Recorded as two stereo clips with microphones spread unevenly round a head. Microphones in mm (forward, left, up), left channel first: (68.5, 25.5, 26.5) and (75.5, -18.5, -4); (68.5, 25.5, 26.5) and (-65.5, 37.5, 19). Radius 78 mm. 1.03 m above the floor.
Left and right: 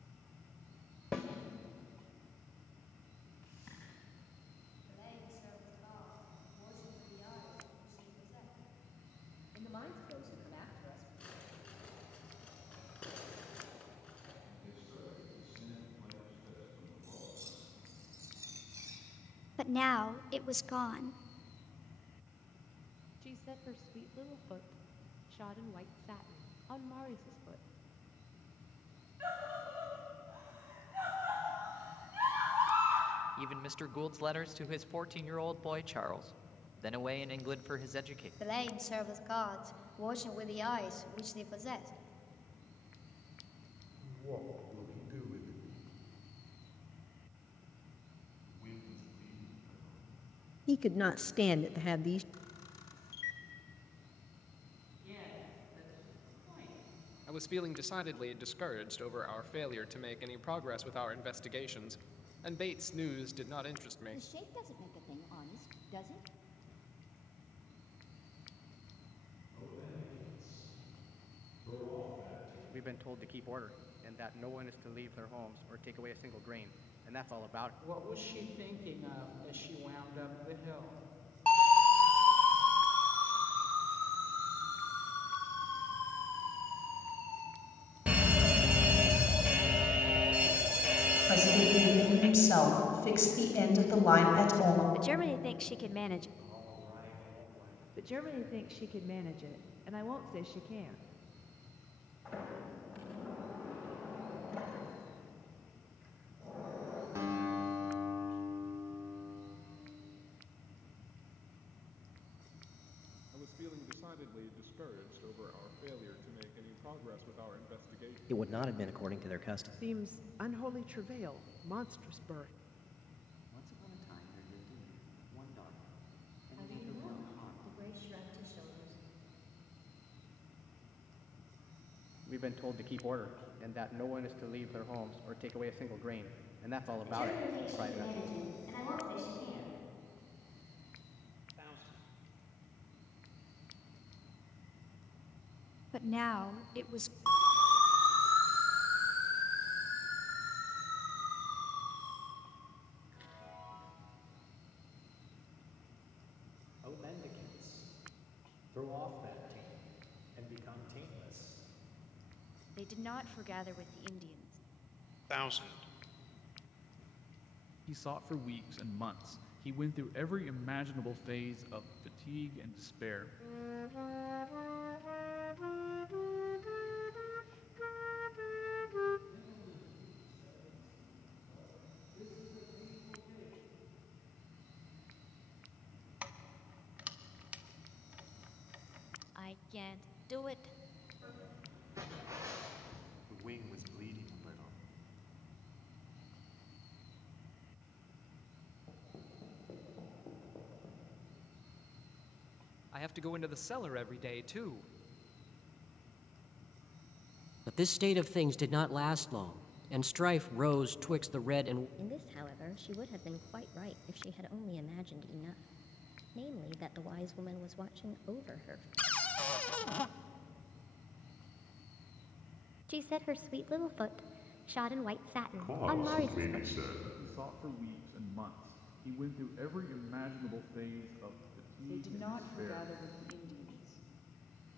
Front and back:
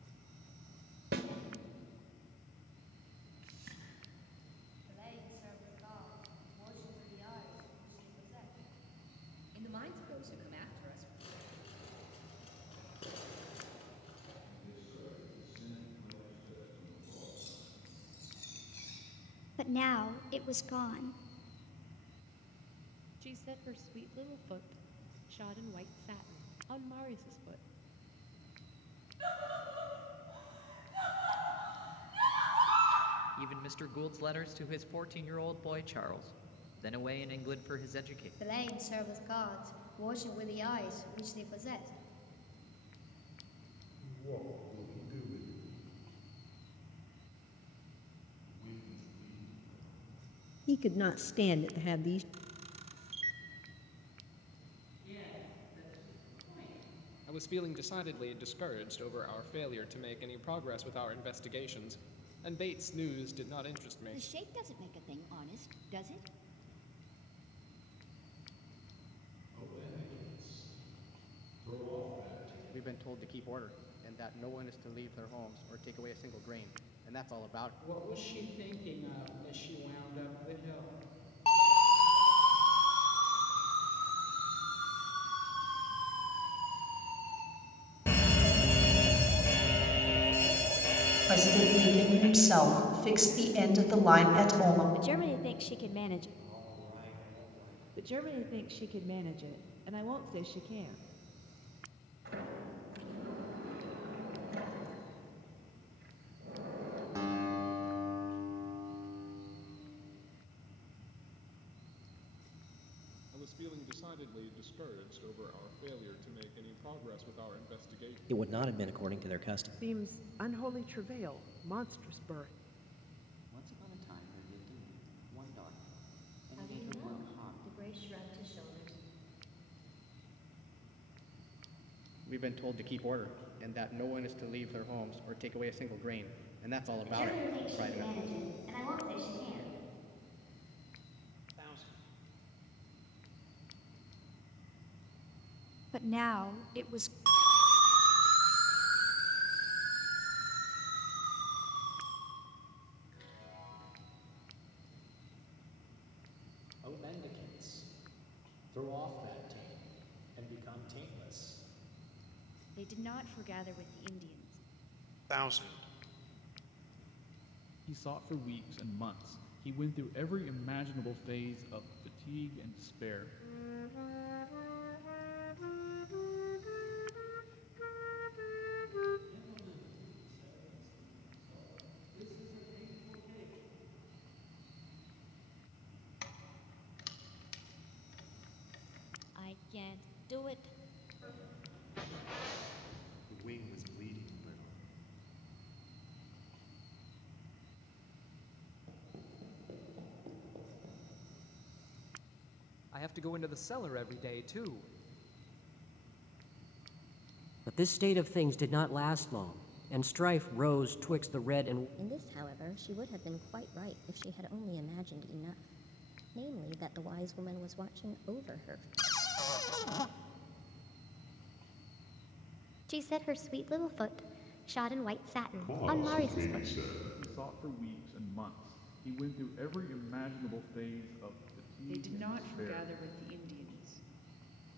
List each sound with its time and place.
1.1 s a snare drum: 175° left, 1.9 m
3.4 s a whoosh: 170° left, 7 m
4.9 s a woman speaking: 95° left, 7 m
9.5 s a man speaking: 160° left, 2.5 m
11.2 s a drawer: 40° left, 7 m
14.4 s a man speaking: 5° left, 8 m
17.0 s cutlery clinking: 80° right, 4 m
19.6 s a woman speaking: 20° right, 0.7 m
23.2 s a woman speaking: 155° right, 0.8 m
29.2 s a scream: 130° right, 3 m
33.4 s a man speaking: 10° right, 0.9 m
38.4 s a woman speaking: 15° left, 1.8 m
44.0 s a man speaking: 50° right, 4 m
48.5 s a man speaking: 45° left, 9 m
50.7 s a woman speaking: 15° right, 0.5 m
52.3 s a camera shutter: 140° left, 1.1 m
55.0 s a woman speaking: 15° right, 8 m
57.3 s a man speaking: 20° right, 1.0 m
64.1 s a woman speaking: 140° left, 1.0 m
69.5 s a man speaking: 125° left, 8 m
72.7 s a man speaking: 70° right, 0.8 m
77.8 s a woman speaking: 50° right, 3.5 m
81.5 s a siren: 40° left, 7 m; by 87.5 s 100° left, 9.5 m
88.1 s a fire alarm: 80° right, 2.5 m
91.3 s a woman speaking: 85° left, 5 m
94.9 s a woman speaking: 25° right, 0.9 m
96.4 s a man speaking: 130° right, 5 m
98.0 s a woman speaking: 135° right, 0.8 m
102.2 s a sliding door: 175° right, 5.5 m
107.2 s a guitar: 115° right, 3.5 m
113.3 s a man speaking: 125° right, 1.0 m
118.3 s a man speaking: 140° right, 0.7 m
119.8 s a woman speaking: 110° right, 0.6 m
123.5 s a man speaking: 120° left, 3 m
126.6 s a woman speaking: 100° right, 4.5 m
132.3 s a man speaking: 145° right, 1.1 m
137.1 s a woman speaking: 95° left, 9 m
141.6 s a man speaking: 120° right, 1.1 m
145.9 s a woman speaking: 110° right, 0.5 m
147.3 s a siren: 175° left, 3 m; by 152.2 s 160° left, 7 m
153.1 s a chime: 30° right, 9.5 m
156.8 s a man speaking: 125° right, 3 m
162.8 s a woman speaking: 10° left, 1.1 m
165.3 s a man speaking: 135° right, 0.6 m
167.9 s a man speaking: 40° right, 0.6 m
173.4 s a flute: straight ahead, 0.5 m
179.3 s a man speaking: 140° left, 8.5 m
186.2 s keys jangling: 25° right, 1.8 m
189.3 s a woman speaking: 25° right, 0.8 m
191.2 s footsteps: 85° right, 7 m; by 193.0 s 95° right, 7 m
193.3 s a man speaking: 40° right, 2.5 m
198.9 s footsteps: 140° left, 7 m; by 201.0 s 130° left, 6 m
202.9 s a man speaking: 60° right, 0.7 m
207.7 s a man speaking: 80° right, 0.5 m
212.0 s a woman speaking: 125° right, 0.6 m
219.0 s a cupboard door: 10° right, 0.8 m
222.9 s a woman speaking: 95° right, 0.6 m
225.6 s a man speaking: 55° right, 2.5 m
227.2 s a man speaking: 85° right, 1.1 m
231.9 s a woman speaking: 155° left, 1.8 m